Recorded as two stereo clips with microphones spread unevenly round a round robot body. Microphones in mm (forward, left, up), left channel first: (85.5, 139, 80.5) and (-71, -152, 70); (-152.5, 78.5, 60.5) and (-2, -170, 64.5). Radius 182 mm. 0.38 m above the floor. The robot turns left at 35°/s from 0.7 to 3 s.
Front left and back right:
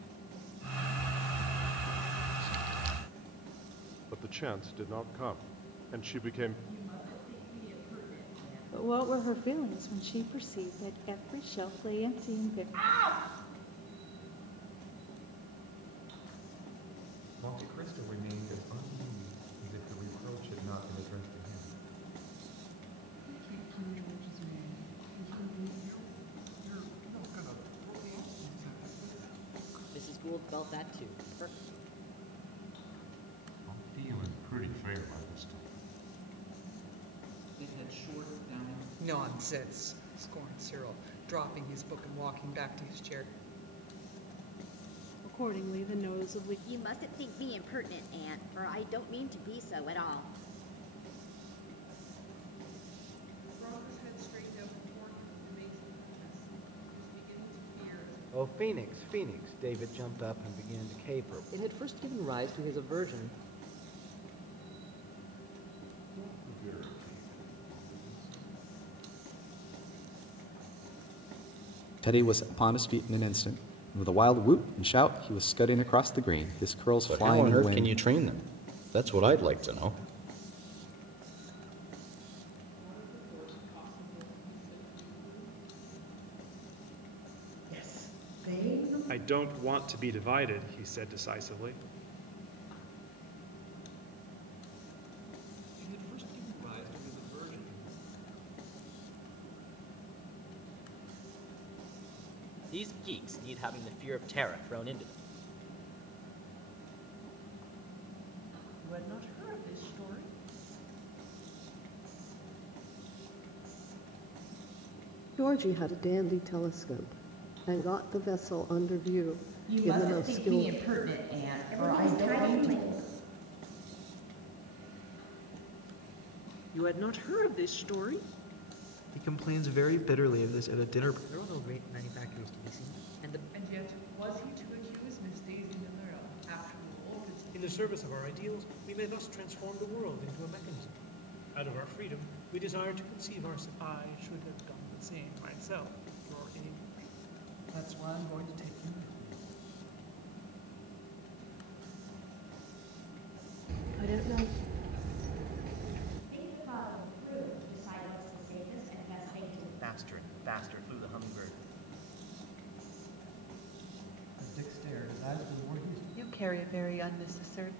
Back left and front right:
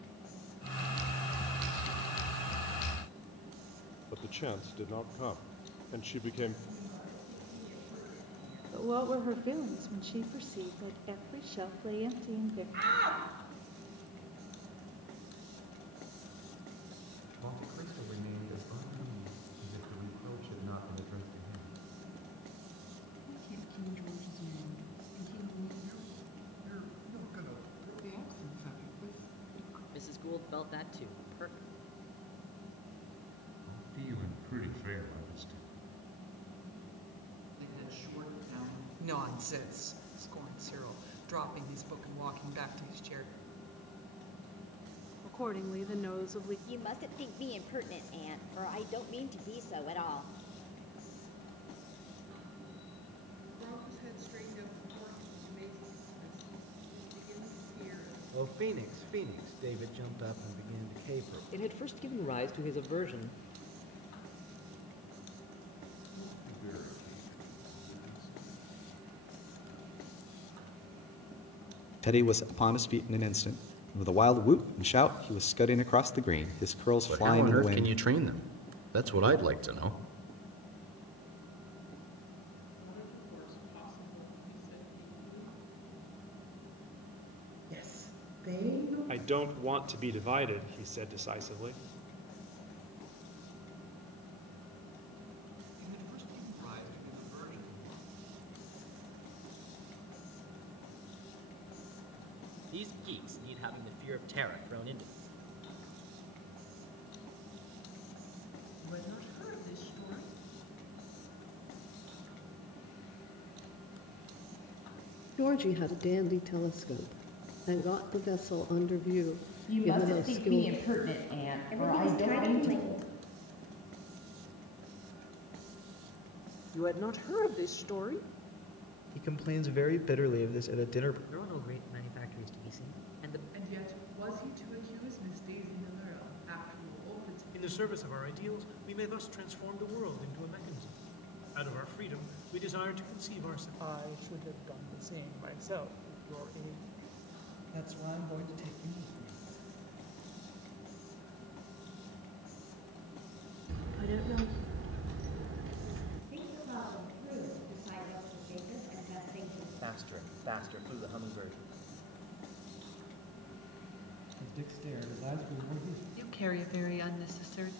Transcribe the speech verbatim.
But the chance did not come, and she became... But what were her feelings when she perceived that every shelf lay empty and bare? Monte Cristo remained as unmoved as if the reproach had not been addressed to him. It's not too much as man. He's going to move you. You're not going to throw me out inside. Missus Gould felt that too. Perfect. I'm feeling pretty fair by this time. They had short down. Nonsense, scorned Cyril, dropping his book and walking back to his chair. Accordingly, the nose of Lee... You mustn't think me impertinent, Aunt, for I don't mean to be so at all. Brought his head straightened out before him to make his interest. He was beginning to fear... Oh, Phoenix, Phoenix! David jumped up and began to caper. It had first given rise to his aversion... Teddy was upon his feet in an instant, and with a wild whoop and shout, he was scudding across the green, his curls but flying in the wind. How on earth can you train them? That's what I'd like to know. Yes, they know. I don't want to be divided, he said decisively. These geeks need having the fear of terror thrown into them. You had not heard this story? Georgie had a dandy telescope and got the vessel under view. You mustn't think me impertinent, Aunt, or I don't mean to. You had not heard of this story? He complains very bitterly of this at a dinner. There are no great manufactories to be seen. And, the and yet, was he to accuse Miss Daisy Miller after who opened... In the service of our ideals, we may thus transform the world into a mechanism. Out of our freedom, we desire to conceive ourselves. I should have done the same myself with your aid. That's why I'm going to take you with me. I don't know. Faster and faster flew the hummingbird. As Dick stared, his eyes grew more useful. You carry a very unnecessary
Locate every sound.
4.1 s a man speaking: 160° left, 0.8 m
6.7 s a woman speaking: 30° right, 5.5 m
8.7 s a woman speaking: straight ahead, 1.4 m
12.7 s a shout: 110° right, 2.5 m
17.4 s a man speaking: 80° right, 2.5 m
23.3 s a woman speaking: straight behind, 4.5 m
25.8 s a man speaking: 105° right, 3 m
28.0 s a woman speaking: 155° right, 5.5 m
29.9 s a man speaking: 115° left, 1.2 m
33.7 s a man speaking: 105° right, 4.5 m
37.6 s a woman speaking: 45° right, 5.5 m
39.0 s a woman speaking: 65° right, 2 m
45.2 s a woman speaking: 40° left, 1.0 m
46.7 s a woman speaking: 80° left, 0.9 m
53.5 s a woman speaking: 110° right, 6.5 m
58.3 s a man speaking: 35° right, 1.5 m
61.5 s a man speaking: 170° left, 1.2 m
66.2 s a man speaking: 160° left, 7.5 m
72.0 s a man speaking: 115° left, 0.8 m
77.1 s a man speaking: 55° right, 1.2 m
82.8 s a woman speaking: 165° left, 7.5 m
87.7 s a woman speaking: 115° right, 7 m
89.1 s a man speaking: 100° right, 1.3 m
95.8 s a man speaking: 50° right, 5.5 m
102.7 s a man speaking: 30° right, 1.4 m
108.8 s a woman speaking: 155° left, 2.5 m
115.4 s a woman speaking: 140° left, 1.1 m
119.7 s a woman speaking: 175° right, 3 m
121.7 s a woman speaking: 175° right, 8.5 m
126.7 s a woman speaking: 50° left, 1.1 m
129.2 s a man speaking: 70° left, 1.2 m
131.3 s a man speaking: 110° left, 1.5 m
133.5 s a woman speaking: 100° right, 6.5 m
137.5 s a man speaking: 115° left, 1.9 m
143.8 s a woman speaking: 135° right, 2 m
147.7 s a man speaking: 115° right, 2.5 m
153.7 s a child speaking: 70° right, 0.7 m
156.3 s a woman speaking: 120° right, 6 m
159.8 s a man speaking: 130° right, 2.5 m
164.4 s a man speaking: 125° right, 3 m
166.2 s a woman speaking: 145° left, 1.9 m